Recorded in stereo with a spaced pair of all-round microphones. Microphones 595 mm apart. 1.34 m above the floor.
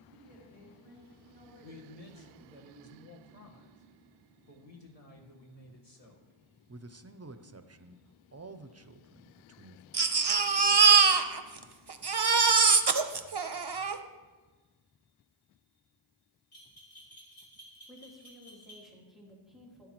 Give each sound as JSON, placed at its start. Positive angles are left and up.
{"t": 0.1, "sound": "a man speaking", "side_deg": -30, "distance_m": 3.5}
{"t": 1.6, "sound": "a man speaking", "side_deg": 80, "distance_m": 1.6}
{"t": 6.7, "sound": "a man speaking", "side_deg": -30, "distance_m": 0.5}
{"t": 9.9, "sound": "a baby crying", "side_deg": -45, "distance_m": 0.6}
{"t": 16.5, "sound": "a bell", "side_deg": 70, "distance_m": 3.0}
{"t": 17.9, "sound": "a woman speaking", "side_deg": 0, "distance_m": 2.0}